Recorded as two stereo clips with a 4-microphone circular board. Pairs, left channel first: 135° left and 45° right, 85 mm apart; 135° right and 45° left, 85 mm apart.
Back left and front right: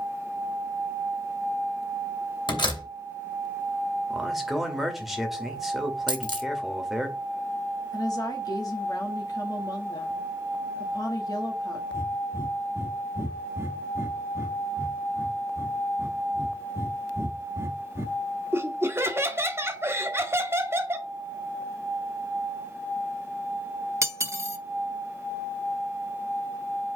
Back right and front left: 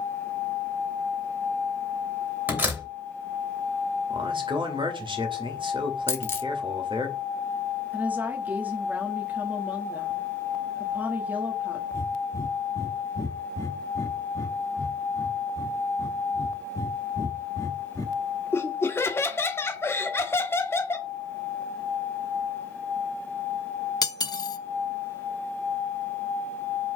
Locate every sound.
2.5 s a door slam: 115° left, 3 m
4.1 s a man speaking: 45° left, 2 m
6.1 s a dropped coin: 75° right, 1.0 m
7.9 s a woman speaking: 110° left, 1.5 m
11.9 s breathing: 90° right, 1.1 m
18.5 s laughter: 90° right, 1.3 m
24.0 s cutlery clinking: 100° right, 0.7 m